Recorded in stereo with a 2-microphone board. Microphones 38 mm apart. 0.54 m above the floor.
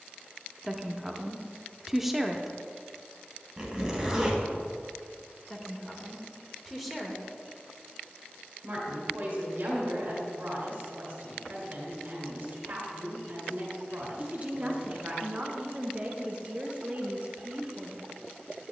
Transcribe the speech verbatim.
Second problem. To share it. Second problem. To share it. Martin poisoned Younger as Broaddus was to the president and Mister Captain as next Broaddus. He could do nothing, not even beg his dearest ladies to plead for him.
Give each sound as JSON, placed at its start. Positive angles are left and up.
{"t": 0.6, "sound": "a woman speaking", "side_deg": -5, "distance_m": 0.6}
{"t": 3.6, "sound": "a zipper", "side_deg": -20, "distance_m": 1.5}
{"t": 5.5, "sound": "a woman speaking", "side_deg": -5, "distance_m": 1.4}
{"t": 8.6, "sound": "a woman speaking", "side_deg": -65, "distance_m": 2.0}
{"t": 14.2, "sound": "a woman speaking", "side_deg": -40, "distance_m": 1.5}